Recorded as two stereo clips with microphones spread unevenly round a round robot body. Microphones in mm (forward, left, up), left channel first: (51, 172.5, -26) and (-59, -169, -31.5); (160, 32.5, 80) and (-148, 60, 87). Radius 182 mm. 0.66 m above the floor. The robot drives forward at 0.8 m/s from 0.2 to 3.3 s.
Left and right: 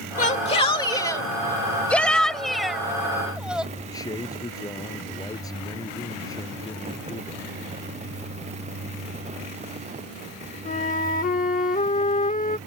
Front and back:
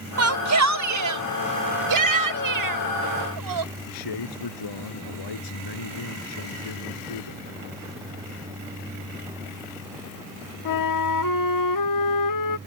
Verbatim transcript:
We'll kill you! Get out here! We'll... Shades were drawn and the lights in many rooms showed different people.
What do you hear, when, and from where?
0.2 s a shout: 140° left; by 3.7 s 165° left
3.9 s a man speaking: 10° right
10.7 s a flute: 5° left